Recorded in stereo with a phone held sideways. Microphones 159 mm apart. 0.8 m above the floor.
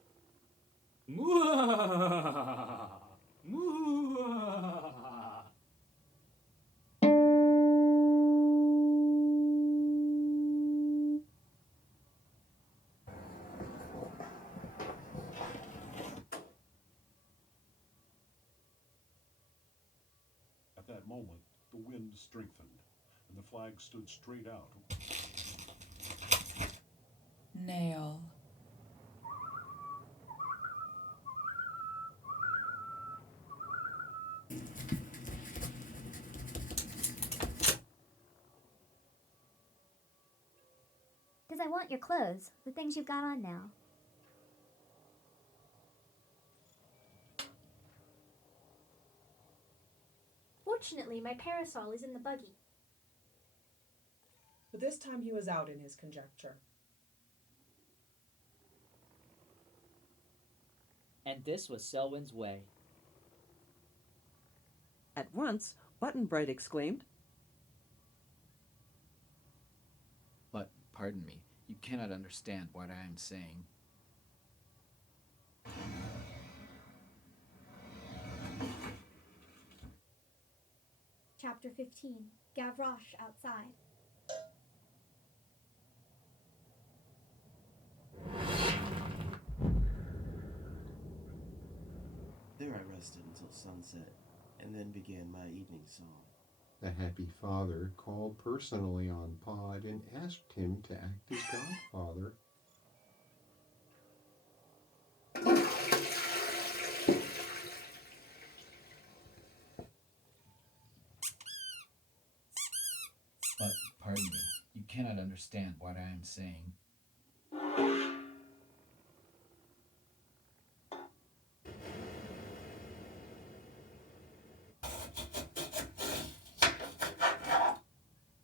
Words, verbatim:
무아 무아 At that moment, the wind strengthened, and the flag stood straight out. Nail. Because I want your clothes, the things you've got on now. Fortunately, my parasol is in the buggy. But this time he was out in his conjecture. And this was Selwyn's way. At once, Button-Bright exclaimed, But, pardon me, you cannot understand what I am saying. Chapter fifteen. Gavroche outside. There I rested until sunset, and then began my evening song. The happy father called personally on Pod and asked him to act as godfather. But, pardon me, you cannot understand what I am saying.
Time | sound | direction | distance
1.1 | laughter | 40° right (ahead or behind) | 1.2 m
7.0 | a guitar | 40° left (ahead or behind) | 0.7 m
13.1 | footsteps | 60° left (ahead or behind) | 2.5 m
16.3 | a thud | 70° left (ahead or behind) | 2.5 m
20.8 | a man speaking | 40° left (ahead or behind) | 1.5 m
24.9 | sawing | 45° right (ahead or behind) | 1.0 m
27.5 | a woman speaking | 35° left (ahead or behind) | 1.3 m
29.2 | a bird | 55° left (ahead or behind) | 1.5 m
34.5 | writing | 55° left (ahead or behind) | 0.9 m
36.8 | tape being pulled | 45° left (ahead or behind) | 2.5 m
41.5 | a woman speaking | 20° left (ahead or behind) | 0.7 m
47.4 | a snare drum | 35° right (ahead or behind) | 0.8 m
50.7 | a woman speaking | 10° left (ahead or behind) | 2.5 m
54.7 | a woman speaking | 50° right (ahead or behind) | 1.4 m
61.2 | a man speaking | 35° right (ahead or behind) | 0.8 m
65.2 | a woman speaking | 15° left (ahead or behind) | 0.5 m
70.5 | a man speaking | 5° left (ahead or behind) | 0.5 m
75.7 | a drawer | 80° left | 2 m
81.4 | a woman speaking | 55° left (ahead or behind) | 1.2 m
84.3 | a cowbell | 30° right (ahead or behind) | 0.8 m
88.1 | a whoosh | 30° right (ahead or behind) | 1.1 m
89.5 | an explosion | 40° left (ahead or behind) | 1.3 m
92.6 | a man speaking | 55° right (ahead or behind) | 1.1 m
96.8 | a man speaking | 30° left (ahead or behind) | 1.8 m
101.3 | a squeak | centre (ahead or behind) | 3 m
105.3 | a toilet flushing | 80° left | 0.9 m
111.2 | a squeak | 45° right (ahead or behind) | 0.6 m
113.6 | a man speaking | 45° right (ahead or behind) | 2 m
117.5 | dishes clattering | 40° left (ahead or behind) | 0.7 m
121.7 | an explosion | 65° left (ahead or behind) | 1.5 m
124.8 | chopping | 60° left (ahead or behind) | 3 m